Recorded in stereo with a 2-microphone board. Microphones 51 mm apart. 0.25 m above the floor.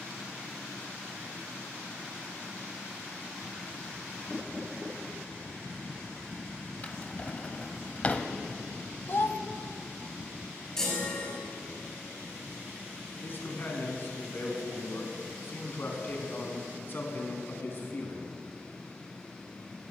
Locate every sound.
4.3 s knocking: 30° left (ahead or behind), 4.5 m
6.8 s a drawer: 30° left (ahead or behind), 0.7 m
9.1 s a child speaking: 45° left (ahead or behind), 0.7 m
10.8 s a chime: 10° left (ahead or behind), 3.5 m
13.2 s a man speaking: 45° left (ahead or behind), 2.0 m